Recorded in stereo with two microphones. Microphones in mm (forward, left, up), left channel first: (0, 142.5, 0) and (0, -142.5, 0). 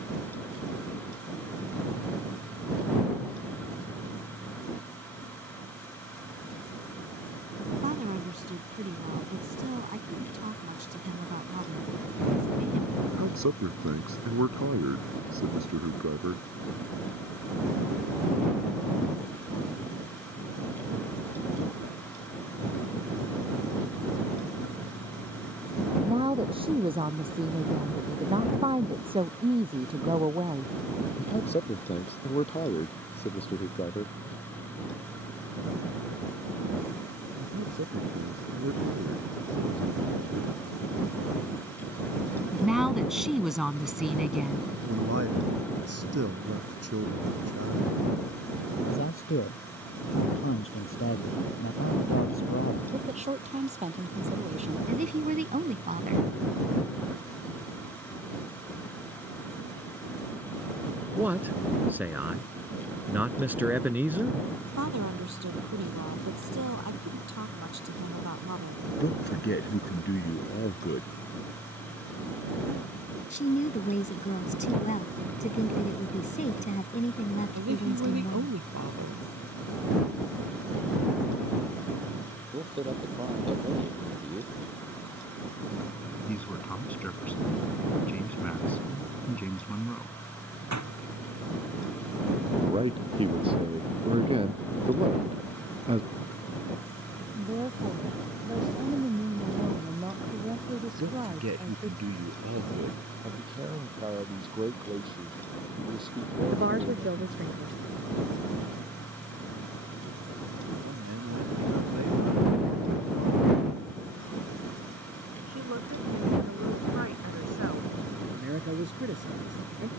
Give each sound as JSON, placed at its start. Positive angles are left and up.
{"t": 7.8, "sound": "a woman speaking", "side_deg": -30}
{"t": 13.0, "sound": "a man speaking", "side_deg": -75}
{"t": 26.0, "sound": "a woman speaking", "side_deg": -20}
{"t": 31.2, "sound": "a man speaking", "side_deg": 20}
{"t": 37.4, "sound": "a man speaking", "side_deg": -60}
{"t": 42.5, "sound": "a woman speaking", "side_deg": 0}
{"t": 44.9, "sound": "a man speaking", "side_deg": -55}
{"t": 48.8, "sound": "a man speaking", "side_deg": 45}
{"t": 52.9, "sound": "a woman speaking", "side_deg": -25}
{"t": 54.9, "sound": "a woman speaking", "side_deg": -30}
{"t": 61.2, "sound": "a man speaking", "side_deg": -5}
{"t": 64.8, "sound": "a woman speaking", "side_deg": -70}
{"t": 69.0, "sound": "a man speaking", "side_deg": 40}
{"t": 73.3, "sound": "a woman speaking", "side_deg": 25}
{"t": 77.5, "sound": "a woman speaking", "side_deg": -70}
{"t": 82.5, "sound": "a man speaking", "side_deg": -20}
{"t": 86.3, "sound": "a man speaking", "side_deg": 5}
{"t": 90.7, "sound": "a door slam", "side_deg": -75}
{"t": 92.6, "sound": "a man speaking", "side_deg": -20}
{"t": 97.3, "sound": "a woman speaking", "side_deg": -15}
{"t": 101.0, "sound": "a man speaking", "side_deg": -60}
{"t": 103.2, "sound": "a man speaking", "side_deg": -15}
{"t": 106.5, "sound": "a woman speaking", "side_deg": -45}
{"t": 110.8, "sound": "a man speaking", "side_deg": -60}
{"t": 115.5, "sound": "a woman speaking", "side_deg": -60}
{"t": 118.3, "sound": "a man speaking", "side_deg": -40}